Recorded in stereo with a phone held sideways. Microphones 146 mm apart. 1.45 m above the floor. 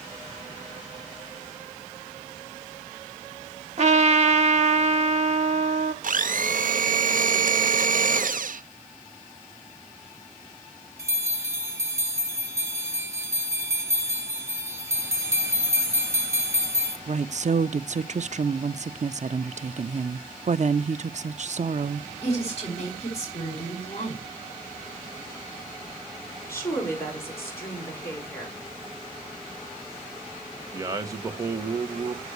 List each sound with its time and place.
3.8 s a trumpet: 50° right (ahead or behind), 1.6 m
6.0 s a blender: 65° right (ahead or behind), 0.6 m
11.0 s a bell: 20° right (ahead or behind), 1.2 m
17.1 s a woman speaking: 55° right (ahead or behind), 0.5 m
22.2 s a woman speaking: 45° left (ahead or behind), 6.5 m
26.5 s a woman speaking: 20° left (ahead or behind), 6 m
30.7 s a man speaking: 20° right (ahead or behind), 1.4 m